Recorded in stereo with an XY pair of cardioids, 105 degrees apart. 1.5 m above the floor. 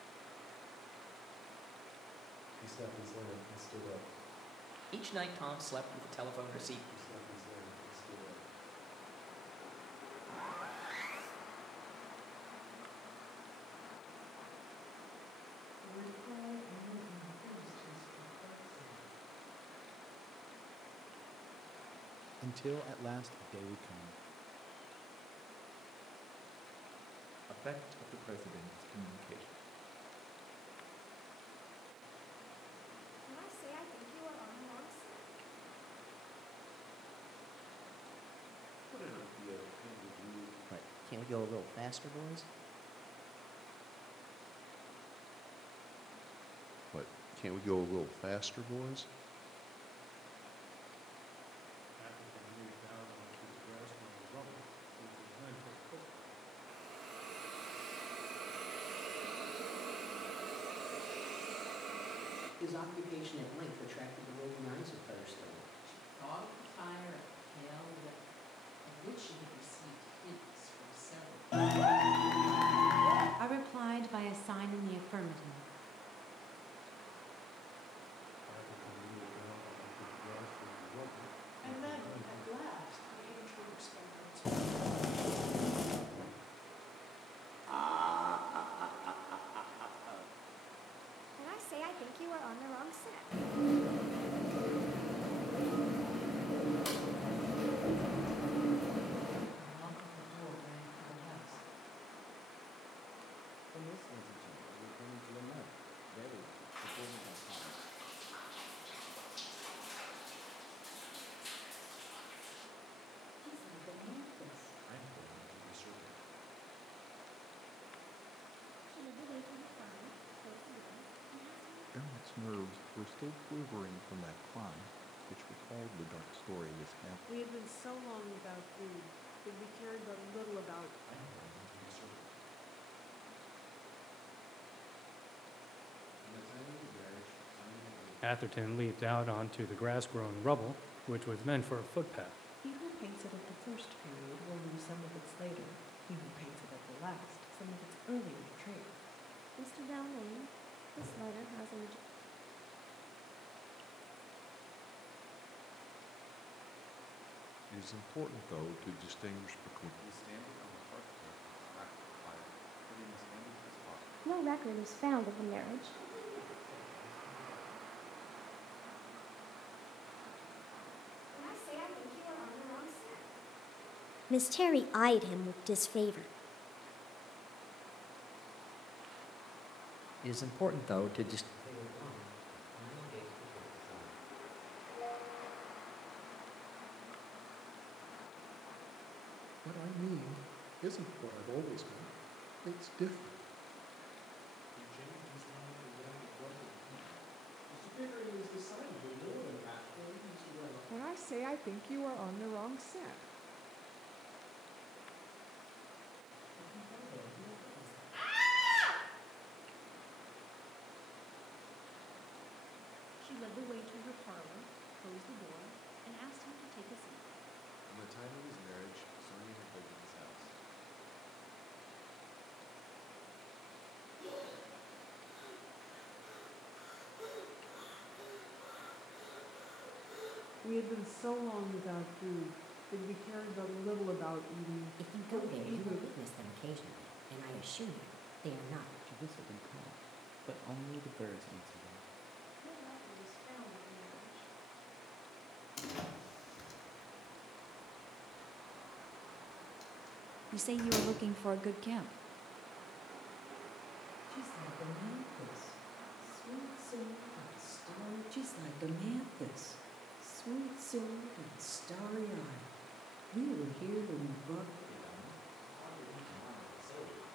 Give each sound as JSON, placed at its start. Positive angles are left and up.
{"t": 2.6, "sound": "a man speaking", "azimuth_deg": 40, "distance_m": 4.5}
{"t": 4.9, "sound": "a man speaking", "azimuth_deg": -35, "distance_m": 2.0}
{"t": 6.9, "sound": "a man speaking", "azimuth_deg": 25, "distance_m": 4.5}
{"t": 10.3, "sound": "a zipper", "azimuth_deg": 0, "distance_m": 1.2}
{"t": 15.8, "sound": "a woman speaking", "azimuth_deg": 45, "distance_m": 6.0}
{"t": 22.4, "sound": "a man speaking", "azimuth_deg": -30, "distance_m": 0.5}
{"t": 27.5, "sound": "a man speaking", "azimuth_deg": -30, "distance_m": 1.5}
{"t": 33.3, "sound": "a woman speaking", "azimuth_deg": 35, "distance_m": 3.0}
{"t": 38.9, "sound": "a man speaking", "azimuth_deg": 15, "distance_m": 3.0}
{"t": 40.7, "sound": "a man speaking", "azimuth_deg": -35, "distance_m": 0.8}
{"t": 46.9, "sound": "a man speaking", "azimuth_deg": -5, "distance_m": 0.6}
{"t": 52.0, "sound": "a man speaking", "azimuth_deg": -45, "distance_m": 2.5}
{"t": 56.7, "sound": "a hiss", "azimuth_deg": -50, "distance_m": 2.5}
{"t": 62.6, "sound": "a man speaking", "azimuth_deg": 25, "distance_m": 4.0}
{"t": 65.8, "sound": "a woman speaking", "azimuth_deg": 50, "distance_m": 4.0}
{"t": 71.5, "sound": "a clap", "azimuth_deg": 65, "distance_m": 2.0}
{"t": 73.4, "sound": "a woman speaking", "azimuth_deg": -55, "distance_m": 1.2}
{"t": 78.5, "sound": "a man speaking", "azimuth_deg": 65, "distance_m": 1.3}
{"t": 81.6, "sound": "a woman speaking", "azimuth_deg": 25, "distance_m": 4.0}
{"t": 84.5, "sound": "boiling", "azimuth_deg": 35, "distance_m": 1.7}
{"t": 86.1, "sound": "a thud", "azimuth_deg": 30, "distance_m": 2.5}
{"t": 87.7, "sound": "laughter", "azimuth_deg": -55, "distance_m": 0.7}
{"t": 91.4, "sound": "a woman speaking", "azimuth_deg": -60, "distance_m": 1.1}
{"t": 93.3, "sound": "dishes clattering", "azimuth_deg": 15, "distance_m": 6.0}
{"t": 99.6, "sound": "a woman speaking", "azimuth_deg": 25, "distance_m": 7.5}
{"t": 103.7, "sound": "a man speaking", "azimuth_deg": 50, "distance_m": 1.1}
{"t": 106.7, "sound": "dripping", "azimuth_deg": 15, "distance_m": 2.5}
{"t": 113.4, "sound": "a woman speaking", "azimuth_deg": 10, "distance_m": 4.0}
{"t": 114.9, "sound": "a man speaking", "azimuth_deg": -70, "distance_m": 2.5}
{"t": 118.9, "sound": "a woman speaking", "azimuth_deg": -70, "distance_m": 2.5}
{"t": 121.9, "sound": "a man speaking", "azimuth_deg": -5, "distance_m": 0.6}
{"t": 127.3, "sound": "a woman speaking", "azimuth_deg": 35, "distance_m": 1.1}
{"t": 131.1, "sound": "a man speaking", "azimuth_deg": -65, "distance_m": 3.0}
{"t": 136.2, "sound": "a man speaking", "azimuth_deg": 20, "distance_m": 6.0}
{"t": 138.2, "sound": "a man speaking", "azimuth_deg": 10, "distance_m": 0.7}
{"t": 142.6, "sound": "a woman speaking", "azimuth_deg": 25, "distance_m": 2.0}
{"t": 149.6, "sound": "a woman speaking", "azimuth_deg": -20, "distance_m": 0.8}
{"t": 151.0, "sound": "a whoosh", "azimuth_deg": 15, "distance_m": 5.5}
{"t": 157.7, "sound": "a man speaking", "azimuth_deg": 40, "distance_m": 0.8}
{"t": 160.0, "sound": "a man speaking", "azimuth_deg": 35, "distance_m": 2.0}
{"t": 164.2, "sound": "a woman speaking", "azimuth_deg": -60, "distance_m": 0.7}
{"t": 166.0, "sound": "a man speaking", "azimuth_deg": 20, "distance_m": 6.0}
{"t": 171.3, "sound": "a woman speaking", "azimuth_deg": 30, "distance_m": 7.0}
{"t": 174.3, "sound": "a woman speaking", "azimuth_deg": 35, "distance_m": 0.6}
{"t": 180.2, "sound": "a man speaking", "azimuth_deg": 35, "distance_m": 1.0}
{"t": 181.6, "sound": "a man speaking", "azimuth_deg": 0, "distance_m": 4.0}
{"t": 184.9, "sound": "a ringtone", "azimuth_deg": 25, "distance_m": 7.0}
{"t": 189.7, "sound": "a man speaking", "azimuth_deg": -65, "distance_m": 1.3}
{"t": 194.8, "sound": "a man speaking", "azimuth_deg": 10, "distance_m": 3.5}
{"t": 197.7, "sound": "a man speaking", "azimuth_deg": 70, "distance_m": 5.5}
{"t": 200.9, "sound": "a woman speaking", "azimuth_deg": -30, "distance_m": 0.6}
{"t": 206.6, "sound": "a woman speaking", "azimuth_deg": 30, "distance_m": 6.0}
{"t": 208.1, "sound": "a scream", "azimuth_deg": 10, "distance_m": 4.5}
{"t": 213.2, "sound": "a woman speaking", "azimuth_deg": -25, "distance_m": 2.0}
{"t": 217.9, "sound": "a man speaking", "azimuth_deg": 40, "distance_m": 1.5}
{"t": 224.2, "sound": "breathing", "azimuth_deg": 25, "distance_m": 4.5}
{"t": 230.6, "sound": "a woman speaking", "azimuth_deg": 5, "distance_m": 1.4}
{"t": 235.0, "sound": "a woman speaking", "azimuth_deg": -60, "distance_m": 1.4}
{"t": 239.1, "sound": "a man speaking", "azimuth_deg": -25, "distance_m": 0.9}
{"t": 242.6, "sound": "a woman speaking", "azimuth_deg": 65, "distance_m": 7.0}
{"t": 245.8, "sound": "a door slam", "azimuth_deg": 45, "distance_m": 2.5}
{"t": 250.5, "sound": "a woman speaking", "azimuth_deg": -45, "distance_m": 0.6}
{"t": 254.3, "sound": "a woman speaking", "azimuth_deg": 45, "distance_m": 7.0}
{"t": 258.3, "sound": "a woman speaking", "azimuth_deg": -35, "distance_m": 2.0}
{"t": 264.7, "sound": "a man speaking", "azimuth_deg": 65, "distance_m": 7.5}